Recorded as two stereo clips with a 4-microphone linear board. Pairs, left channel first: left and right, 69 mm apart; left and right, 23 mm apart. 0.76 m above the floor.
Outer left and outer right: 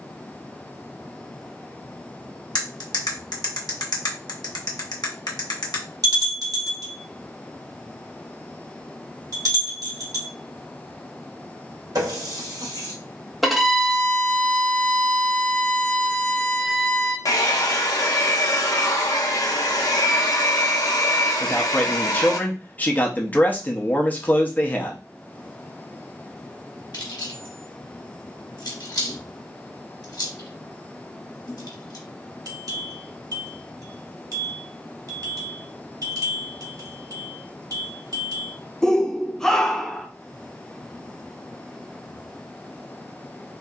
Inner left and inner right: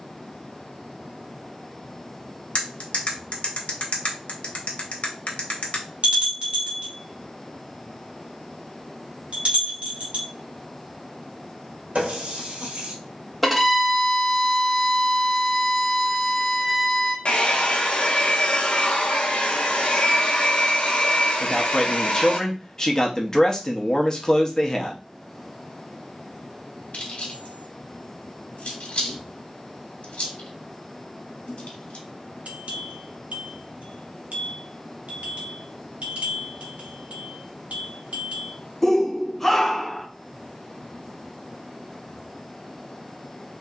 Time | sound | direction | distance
2.5 | cutlery clinking | 75° left (ahead or behind) | 0.9 m
6.0 | a bell | 65° right (ahead or behind) | 1.2 m
11.9 | a running tap | 65° right (ahead or behind) | 1.0 m
13.4 | a violin | centre (ahead or behind) | 0.8 m
17.2 | a hair dryer | 60° left (ahead or behind) | 0.6 m
21.4 | a man speaking | 25° left (ahead or behind) | 0.7 m
26.9 | keys jangling | 70° left (ahead or behind) | 0.9 m
32.5 | a bell | 70° right (ahead or behind) | 1.3 m
38.8 | a shout | 10° left (ahead or behind) | 0.5 m